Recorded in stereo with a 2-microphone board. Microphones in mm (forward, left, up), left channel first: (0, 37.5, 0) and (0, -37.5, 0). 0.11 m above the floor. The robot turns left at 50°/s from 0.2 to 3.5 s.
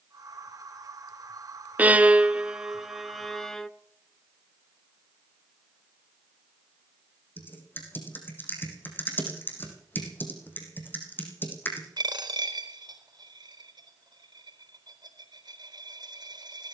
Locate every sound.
1.8 s a violin: 20° right (ahead or behind), 0.7 m; by 3.7 s 5° left (ahead or behind), 0.7 m
7.4 s typing on a keyboard: 25° left (ahead or behind), 3.5 m
12.0 s a dropped coin: 75° right (ahead or behind), 4 m